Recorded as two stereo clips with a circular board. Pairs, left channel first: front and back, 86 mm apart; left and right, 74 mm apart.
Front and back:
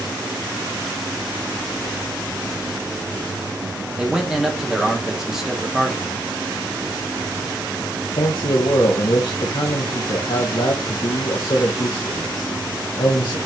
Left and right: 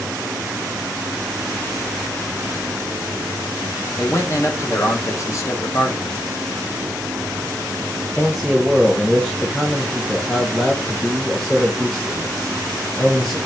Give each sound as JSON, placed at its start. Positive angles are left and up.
{"t": 4.0, "sound": "a man speaking", "azimuth_deg": 95, "distance_m": 0.8}
{"t": 8.2, "sound": "a man speaking", "azimuth_deg": 0, "distance_m": 0.6}